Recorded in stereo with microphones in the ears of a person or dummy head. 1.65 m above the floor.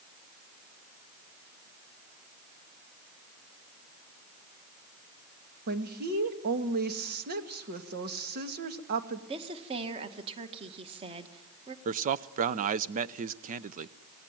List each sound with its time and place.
5.7 s a woman speaking: 60° right (ahead or behind), 2 m
9.3 s a woman speaking: 30° right (ahead or behind), 1.9 m
11.8 s a man speaking: 50° right (ahead or behind), 0.7 m